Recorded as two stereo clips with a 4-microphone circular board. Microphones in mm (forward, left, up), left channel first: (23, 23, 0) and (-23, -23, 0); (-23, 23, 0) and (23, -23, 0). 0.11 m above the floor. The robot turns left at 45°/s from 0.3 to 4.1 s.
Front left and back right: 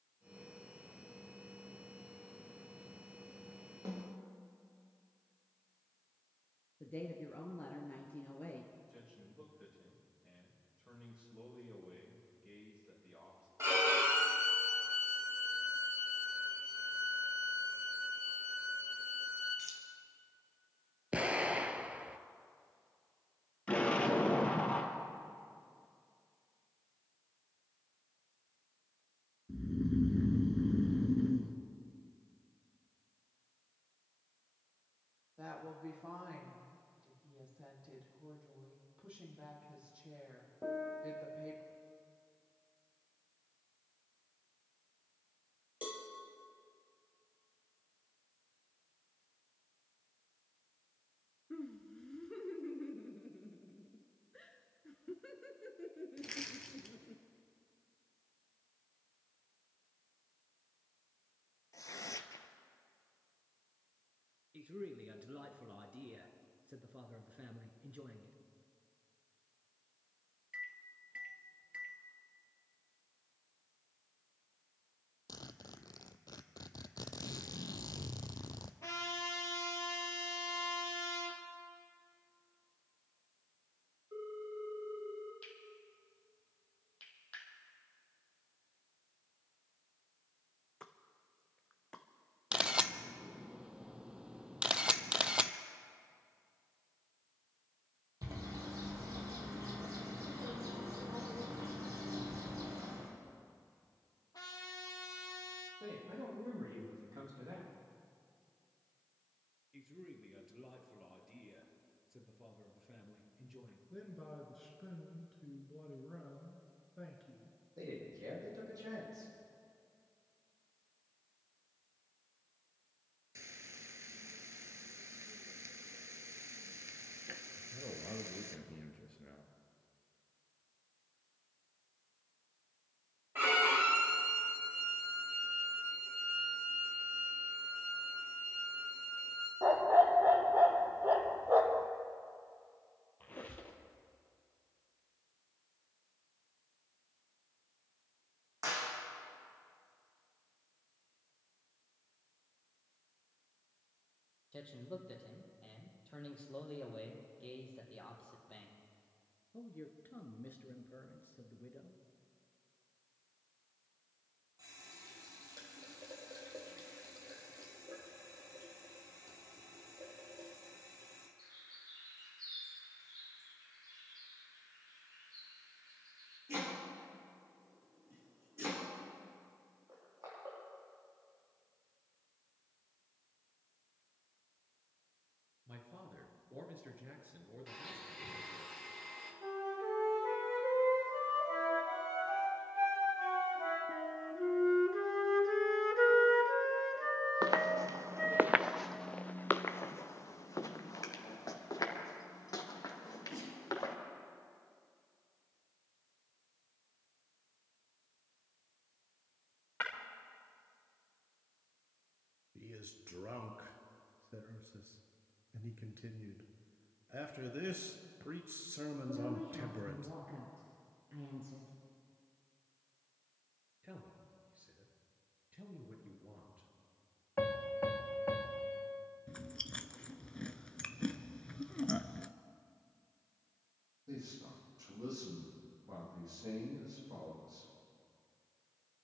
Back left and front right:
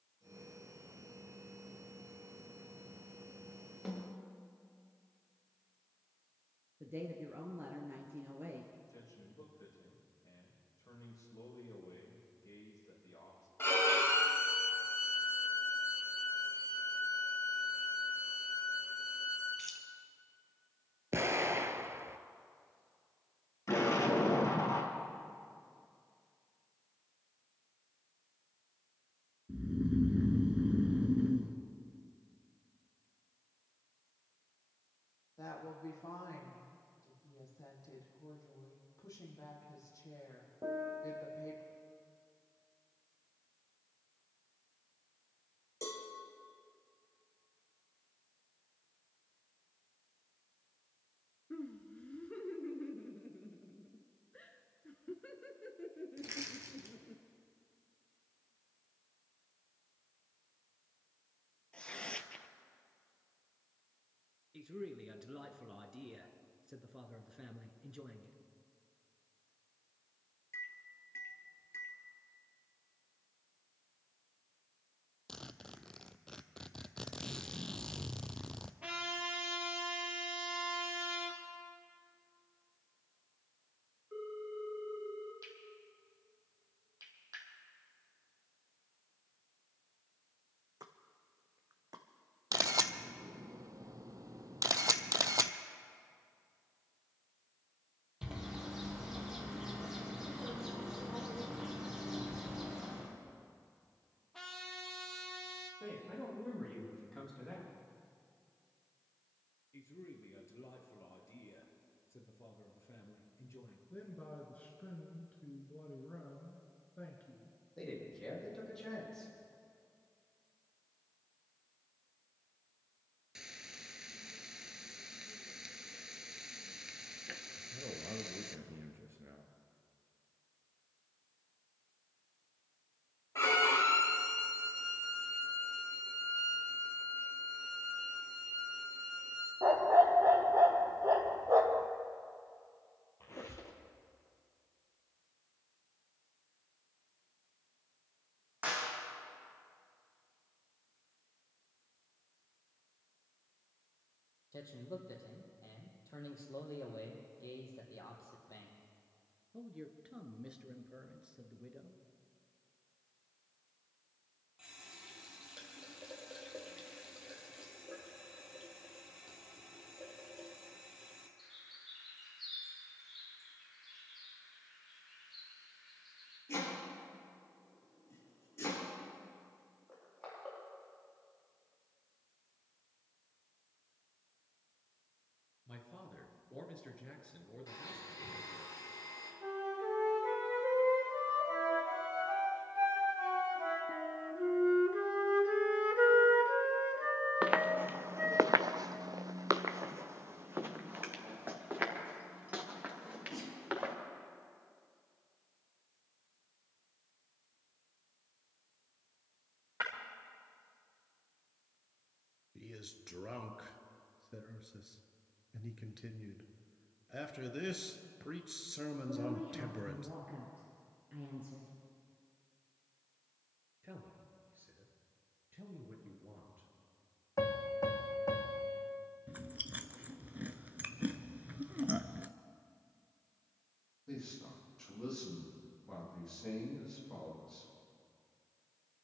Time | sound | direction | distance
3.9 | a snare drum | 130° right | 5 m
6.8 | a woman speaking | 10° right | 1.5 m
8.9 | a man speaking | 150° left | 5.5 m
13.6 | a violin | straight behind | 5 m
19.6 | keys jangling | 145° right | 1.7 m
21.1 | an explosion | 70° right | 0.7 m
23.7 | an explosion | 115° left | 2 m
29.5 | snoring | 45° right | 1.0 m
35.4 | a woman speaking | 155° left | 4 m
40.6 | a piano | 60° right | 3.5 m
45.8 | a cowbell | 160° left | 3 m
51.5 | laughter | 110° left | 1.1 m
56.2 | crushing | 35° right | 1.6 m
61.7 | tearing paper | 65° left | 0.8 m
64.5 | a man speaking | 110° right | 1.2 m
70.5 | a microwave | 155° left | 1.4 m
75.3 | a zipper | 55° left | 0.6 m
78.8 | a trumpet | 20° left | 2.5 m
84.1 | a ringtone | 110° right | 4 m
85.4 | cutlery clinking | 25° right | 2.5 m
90.8 | a pop | 35° right | 1.2 m
92.5 | a camera shutter | 60° right | 0.6 m
98.2 | a bird | 125° right | 3.5 m
104.3 | a trumpet | 50° left | 2.5 m
105.8 | a man speaking | 140° right | 5.5 m
109.7 | a man speaking | 140° left | 2.5 m
113.9 | a man speaking | 125° left | 1.9 m
117.8 | a man speaking | 145° right | 4 m
123.3 | frying | 125° right | 0.7 m
127.6 | a man speaking | 25° right | 1.7 m
133.3 | a violin | 165° left | 4.5 m
139.6 | a dog barking | 80° right | 1.3 m
143.2 | a squeak | 105° left | 1.9 m
148.6 | a clap | 110° right | 6 m
154.5 | a man speaking | 115° left | 3 m
159.5 | a man speaking | 15° left | 1.4 m
164.6 | a running tap | 120° right | 2 m
171.4 | a bird | 135° right | 5.5 m
176.5 | chopping | 175° left | 6.5 m
179.9 | crushing | 155° right | 7 m
185.7 | a man speaking | 170° right | 2.0 m
187.7 | a blender | 135° left | 5 m
189.4 | a flute | 95° right | 5.5 m
193.9 | a flute | 40° right | 1.6 m
197.4 | footsteps | 115° right | 1.1 m
203.0 | a sneeze | 140° right | 6 m
209.8 | breaking glass | 20° right | 4.5 m
212.6 | a man speaking | 125° right | 1.3 m
219.1 | a woman speaking | 105° right | 2.5 m
223.8 | a man speaking | 80° right | 2.5 m
227.4 | a piano | 105° left | 1.6 m
229.3 | chewing | 20° right | 0.6 m
234.1 | a man speaking | 145° right | 5.5 m